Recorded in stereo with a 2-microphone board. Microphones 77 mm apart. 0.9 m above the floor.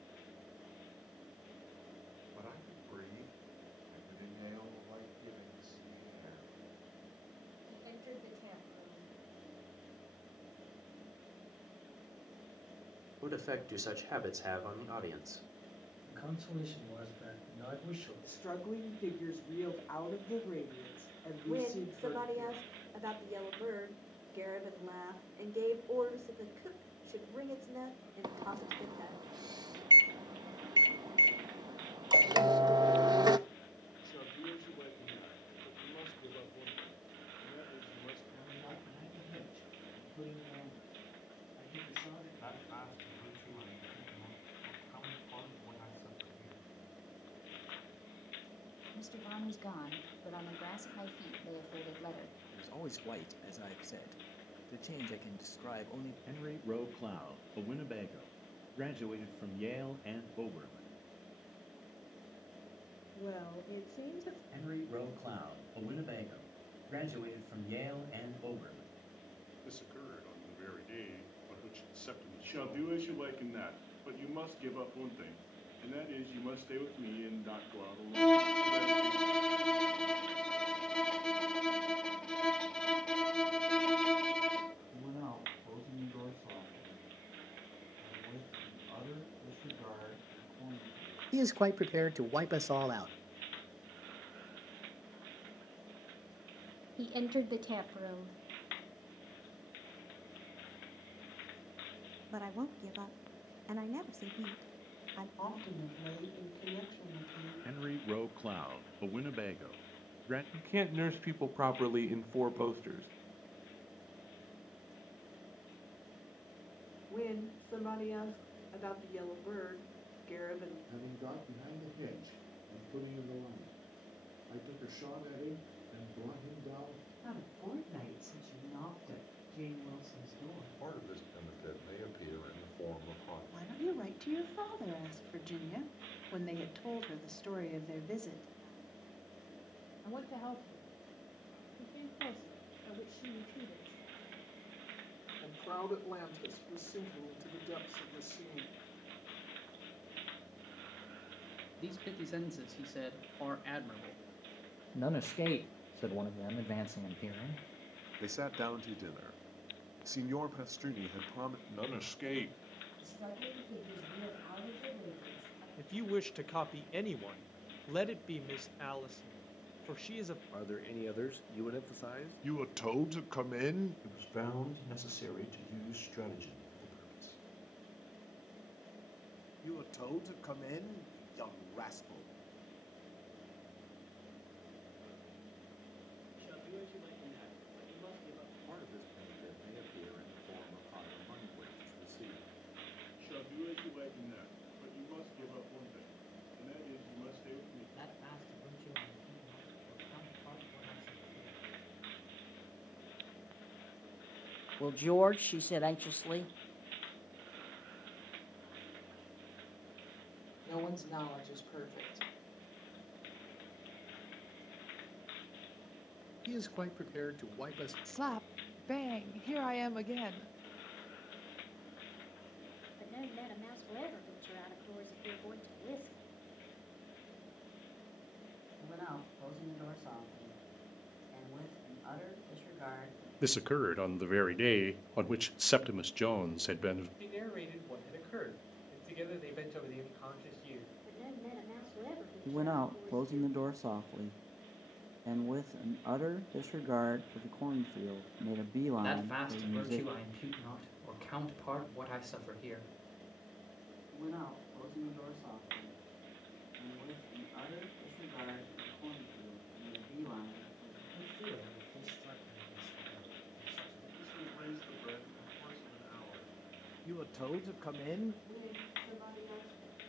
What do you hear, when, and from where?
2.4 s a man speaking: 30° right (ahead or behind), 3 m; by 6.5 s 85° right, 4.5 m
7.7 s a woman speaking: 55° right (ahead or behind), 5 m
13.2 s a man speaking: 50° right (ahead or behind), 1.9 m
16.1 s a man speaking: 10° right (ahead or behind), 6.5 m
18.2 s a woman speaking: 25° left (ahead or behind), 2 m
21.5 s a woman speaking: 40° right (ahead or behind), 3 m
28.2 s a microwave: 65° right (ahead or behind), 0.6 m
34.0 s a man speaking: 70° left (ahead or behind), 2 m
38.3 s a man speaking: 20° right (ahead or behind), 5.5 m
42.4 s a man speaking: 30° left (ahead or behind), 5 m
48.9 s a woman speaking: 50° left (ahead or behind), 1.9 m
52.5 s a man speaking: 40° left (ahead or behind), 0.9 m
56.3 s a man speaking: 10° right (ahead or behind), 0.9 m
63.1 s a woman speaking: 55° left (ahead or behind), 1.7 m
64.5 s a man speaking: 40° right (ahead or behind), 4.5 m
69.6 s a man speaking: 15° left (ahead or behind), 2.5 m
72.4 s a man speaking: 30° right (ahead or behind), 2.5 m
78.1 s a violin: 10° left (ahead or behind), 0.5 m
84.9 s a man speaking: 25° right (ahead or behind), 8.5 m
91.3 s a man speaking: 45° right (ahead or behind), 0.6 m
97.0 s a woman speaking: 75° right (ahead or behind), 1.1 m
102.3 s a woman speaking: 40° right (ahead or behind), 0.8 m
105.4 s a woman speaking: 80° left, 3.5 m
107.7 s a man speaking: 20° right (ahead or behind), 0.5 m
110.5 s a man speaking: 30° right (ahead or behind), 0.9 m
117.1 s a woman speaking: 25° left (ahead or behind), 3.5 m
120.9 s a man speaking: 70° right (ahead or behind), 3 m
127.2 s a woman speaking: 15° right (ahead or behind), 6.5 m
130.8 s a man speaking: 60° left (ahead or behind), 3 m
133.5 s a woman speaking: 10° left (ahead or behind), 1.6 m
140.0 s a woman speaking: 50° left (ahead or behind), 1.5 m
145.4 s a woman speaking: 35° left (ahead or behind), 3.5 m
151.8 s a man speaking: centre (ahead or behind), 1.1 m
154.9 s a man speaking: 35° left (ahead or behind), 0.8 m
158.2 s a man speaking: 45° right (ahead or behind), 0.9 m
161.7 s a man speaking: centre (ahead or behind), 1.4 m
163.0 s a woman speaking: 65° right (ahead or behind), 7 m
165.8 s a woman speaking: 5° left (ahead or behind), 0.7 m
170.5 s a man speaking: 25° left (ahead or behind), 0.8 m
172.4 s a man speaking: 10° right (ahead or behind), 0.6 m
174.0 s a man speaking: 35° left (ahead or behind), 3 m
179.6 s a man speaking: 45° left (ahead or behind), 1.2 m
186.3 s a man speaking: 25° right (ahead or behind), 3.5 m
188.7 s a man speaking: 40° right (ahead or behind), 2.5 m
193.2 s a man speaking: 20° right (ahead or behind), 8 m
197.9 s a man speaking: 20° left (ahead or behind), 3 m
204.8 s a man speaking: 20° left (ahead or behind), 0.5 m
210.7 s a woman speaking: 70° left (ahead or behind), 2 m
216.5 s a man speaking: 5° left (ahead or behind), 1.1 m
218.1 s a woman speaking: 5° left (ahead or behind), 0.6 m
223.0 s a woman speaking: 25° left (ahead or behind), 2.5 m
228.8 s a man speaking: 15° right (ahead or behind), 5.5 m
233.4 s a man speaking: 5° right (ahead or behind), 0.6 m
237.2 s a man speaking: 15° left (ahead or behind), 3.5 m
241.1 s a woman speaking: 15° right (ahead or behind), 2.5 m
242.4 s a man speaking: 45° right (ahead or behind), 0.6 m
249.0 s a man speaking: centre (ahead or behind), 4.5 m
254.1 s a man speaking: 20° right (ahead or behind), 8.5 m
261.0 s a man speaking: 60° right (ahead or behind), 6 m
264.2 s a man speaking: 15° left (ahead or behind), 8 m
267.1 s a man speaking: 5° left (ahead or behind), 0.6 m
268.4 s a woman speaking: 70° right (ahead or behind), 7 m